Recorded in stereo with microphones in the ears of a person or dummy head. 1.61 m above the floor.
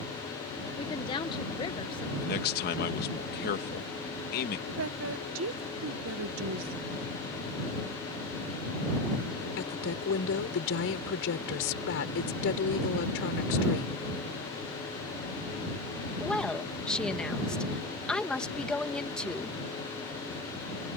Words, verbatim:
We've been down to the river, so... Next time I was more careful. Aiming... Becca, do you think we'd better do something? At the deck window, the giant projector spat its deadly electronic stream. Well, she announced, I must be going in too.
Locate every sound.
0.8 s a woman speaking: 30° left (ahead or behind)
2.2 s a man speaking: 55° left (ahead or behind)
4.7 s a woman speaking: 85° right
9.6 s a woman speaking: 80° left
16.2 s a woman speaking: 5° left (ahead or behind)